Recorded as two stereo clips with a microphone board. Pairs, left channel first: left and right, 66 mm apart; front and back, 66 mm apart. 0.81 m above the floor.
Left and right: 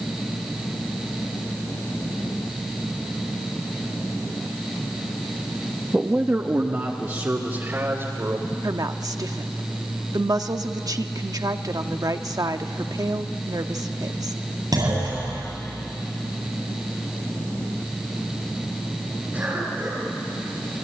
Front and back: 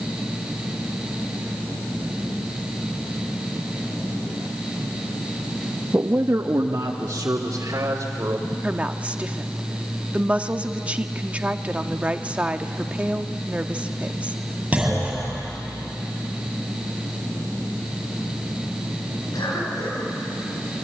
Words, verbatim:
But whether or not the service has for a... Her mouth stiffened. The muscles of the cheek contracted on the right side of her pale, nervous face.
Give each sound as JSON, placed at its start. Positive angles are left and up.
{"t": 5.9, "sound": "a man speaking", "azimuth_deg": -140, "distance_m": 1.0}
{"t": 8.6, "sound": "a woman speaking", "azimuth_deg": -110, "distance_m": 1.3}
{"t": 14.7, "sound": "a clunk", "azimuth_deg": -110, "distance_m": 8.5}
{"t": 19.3, "sound": "a cough", "azimuth_deg": -25, "distance_m": 9.5}